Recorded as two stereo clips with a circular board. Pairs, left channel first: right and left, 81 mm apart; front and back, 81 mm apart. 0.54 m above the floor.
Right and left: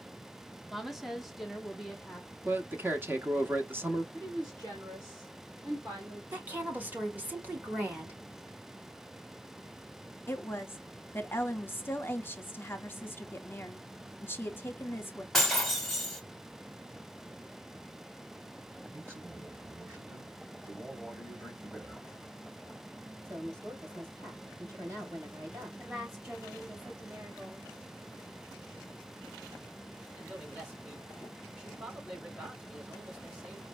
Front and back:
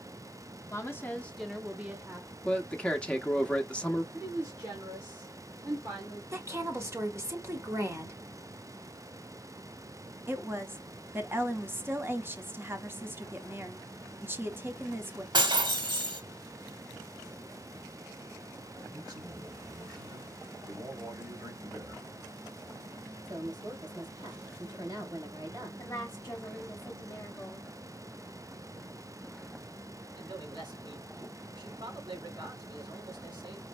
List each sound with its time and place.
0.7 s a woman speaking: 5° left, 0.8 m; by 2.4 s straight behind, 0.8 m
2.5 s a man speaking: 65° left, 0.9 m
4.1 s a woman speaking: 135° left, 1.8 m
6.3 s a woman speaking: 145° left, 1.5 m
10.3 s a woman speaking: 135° right, 0.8 m
15.3 s breaking glass: 175° right, 0.8 m
18.9 s a man speaking: 150° left, 2.5 m
23.2 s a woman speaking: 140° left, 2.5 m
25.8 s a woman speaking: 35° left, 1.1 m
30.2 s a man speaking: 160° left, 3 m